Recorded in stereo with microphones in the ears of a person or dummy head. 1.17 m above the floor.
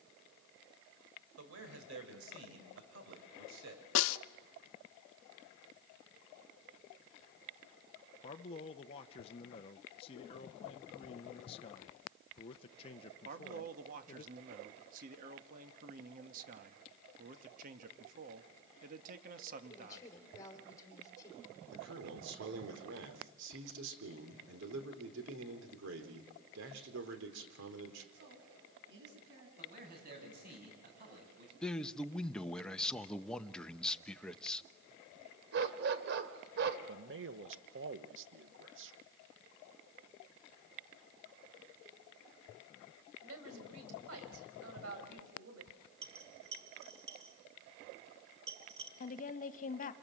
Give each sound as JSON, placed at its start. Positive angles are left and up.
{"t": 1.4, "sound": "a man speaking", "side_deg": -85, "distance_m": 4.5}
{"t": 4.0, "sound": "a snare drum", "side_deg": 75, "distance_m": 0.8}
{"t": 8.2, "sound": "a man speaking", "side_deg": 35, "distance_m": 0.8}
{"t": 13.2, "sound": "a man speaking", "side_deg": -50, "distance_m": 1.9}
{"t": 19.7, "sound": "a woman speaking", "side_deg": 20, "distance_m": 3.5}
{"t": 21.7, "sound": "a man speaking", "side_deg": -75, "distance_m": 3.0}
{"t": 28.1, "sound": "a woman speaking", "side_deg": -65, "distance_m": 8.5}
{"t": 29.6, "sound": "a man speaking", "side_deg": -55, "distance_m": 8.0}
{"t": 31.6, "sound": "a man speaking", "side_deg": 5, "distance_m": 0.9}
{"t": 35.5, "sound": "a dog barking", "side_deg": -60, "distance_m": 1.8}
{"t": 36.9, "sound": "a man speaking", "side_deg": -65, "distance_m": 1.1}
{"t": 43.2, "sound": "a woman speaking", "side_deg": -85, "distance_m": 5.0}
{"t": 46.0, "sound": "a dropped coin", "side_deg": -35, "distance_m": 1.7}
{"t": 49.0, "sound": "a woman speaking", "side_deg": 45, "distance_m": 1.4}